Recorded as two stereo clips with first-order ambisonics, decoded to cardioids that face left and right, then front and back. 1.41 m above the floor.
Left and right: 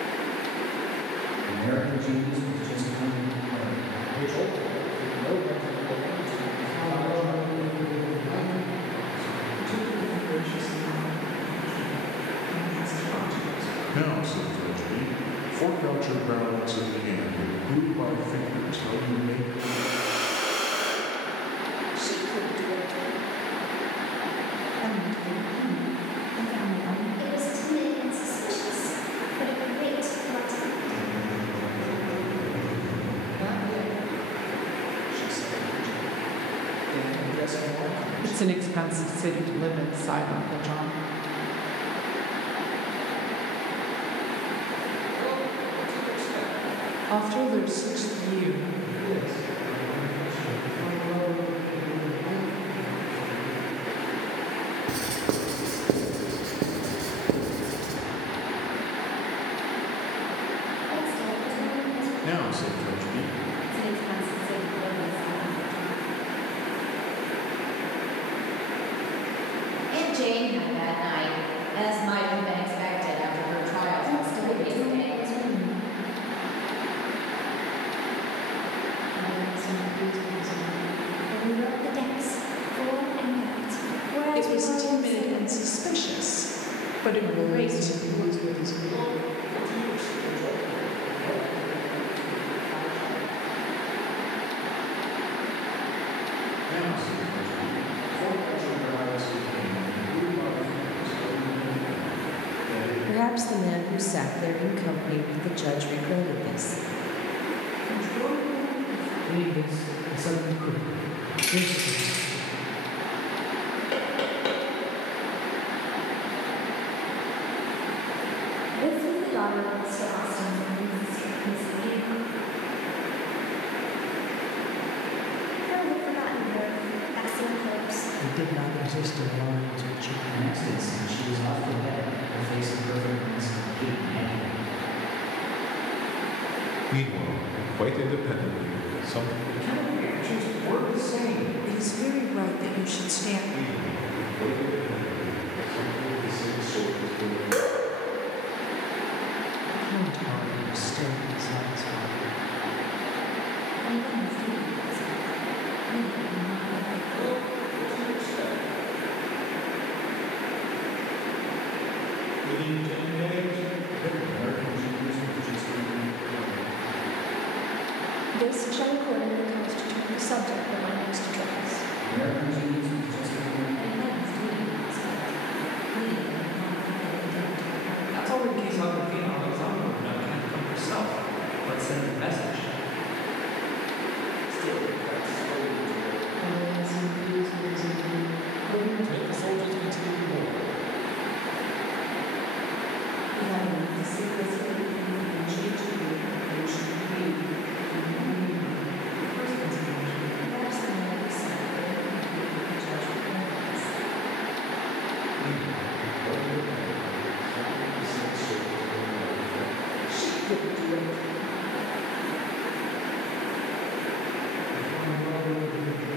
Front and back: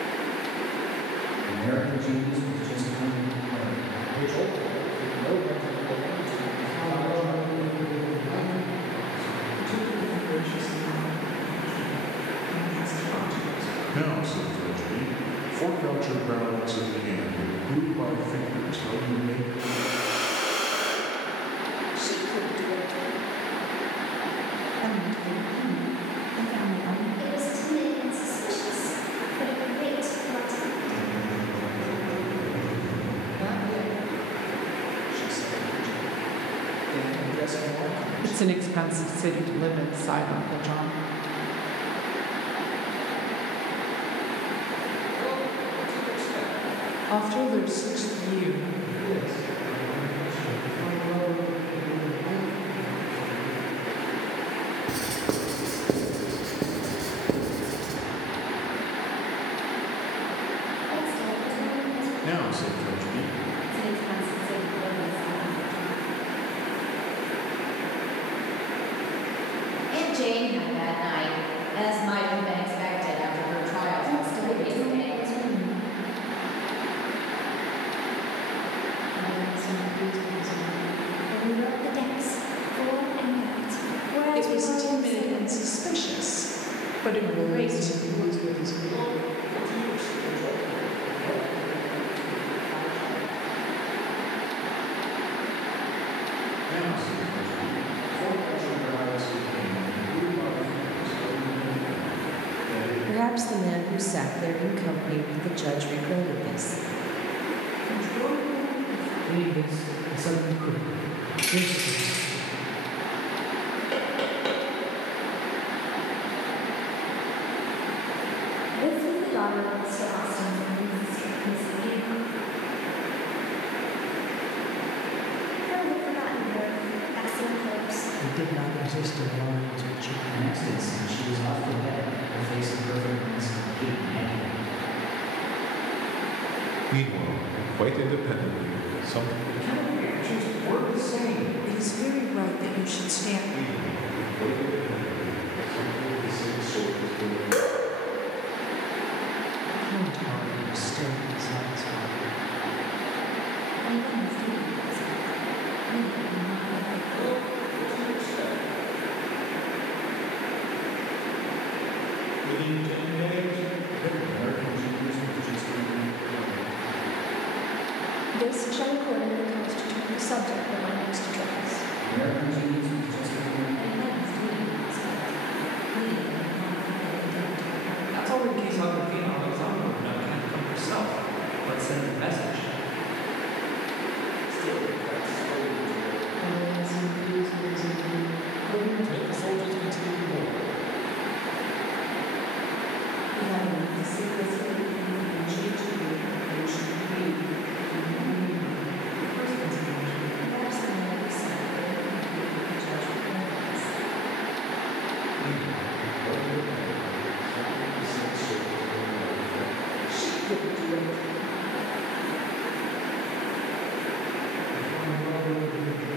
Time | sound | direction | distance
1.5 | a man speaking | 105° right | 1.4 m
4.1 | a man speaking | 170° left | 0.9 m
6.6 | a man speaking | 65° left | 1.4 m
9.6 | a woman speaking | 10° right | 1.7 m
13.9 | a man speaking | 100° left | 0.7 m
19.6 | breathing | 20° right | 1.4 m
21.9 | a woman speaking | 25° right | 0.7 m
24.8 | a woman speaking | 175° right | 0.7 m
27.2 | a woman speaking | 75° left | 1.4 m
30.8 | a squeak | 165° right | 1.0 m
33.2 | a man speaking | 120° right | 0.9 m
38.2 | a woman speaking | 150° right | 0.5 m
45.1 | a man speaking | 95° right | 0.6 m
47.1 | a woman speaking | 50° right | 0.6 m
48.8 | a man speaking | 70° right | 1.7 m
50.6 | a man speaking | 155° right | 1.0 m
54.9 | writing | 110° right | 0.6 m
60.9 | a woman speaking | 30° left | 1.7 m
62.2 | a man speaking | 45° left | 0.6 m
63.6 | a woman speaking | 105° left | 1.2 m
69.9 | a woman speaking | 75° right | 1.3 m
74.1 | a woman speaking | 120° left | 0.5 m
79.2 | a woman speaking | 25° right | 1.0 m
81.8 | a woman speaking | 5° left | 0.6 m
84.3 | a woman speaking | 70° left | 0.6 m
87.2 | a woman speaking | 105° left | 0.8 m
88.8 | a man speaking | 40° left | 1.6 m
90.2 | a man speaking | 75° right | 1.8 m
96.7 | a man speaking | 65° left | 1.9 m
103.1 | a woman speaking | 115° left | 0.5 m
107.9 | a woman speaking | 145° right | 1.6 m
109.3 | a man speaking | 145° left | 0.6 m
111.4 | a rattle | 70° left | 1.7 m
113.9 | knocking | 105° left | 1.5 m
118.8 | a woman speaking | 40° right | 0.6 m
125.7 | a woman speaking | 70° left | 0.8 m
128.2 | a man speaking | 55° left | 0.5 m
130.3 | a man speaking | 100° right | 1.7 m
136.9 | a man speaking | 155° left | 0.6 m
139.5 | a man speaking | 45° left | 1.5 m
141.7 | a woman speaking | 40° left | 0.6 m
143.5 | a man speaking | 90° right | 1.4 m
147.5 | dripping | 30° right | 1.3 m
149.7 | a woman speaking | 110° left | 0.6 m
153.8 | a woman speaking | 165° left | 0.9 m
157.1 | a man speaking | 5° right | 2 m
162.4 | a man speaking | 10° left | 1.1 m
164.2 | a man speaking | straight behind | 1.1 m
168.3 | a woman speaking | 70° right | 0.6 m
172.0 | a man speaking | 175° left | 1.4 m
173.8 | a woman speaking | 15° left | 0.9 m
178.1 | a man speaking | 155° left | 1.2 m
184.5 | a man speaking | 55° left | 1.3 m
186.4 | a woman speaking | 50° right | 1.4 m
189.0 | a man speaking | 70° right | 0.7 m
193.3 | a woman speaking | 55° right | 2.0 m
198.1 | a woman speaking | 150° left | 1.6 m
200.4 | a woman speaking | 165° left | 1.8 m
205.4 | a man speaking | 20° right | 1.4 m
210.1 | a woman speaking | 75° left | 0.6 m
214.7 | a man speaking | 130° left | 1.1 m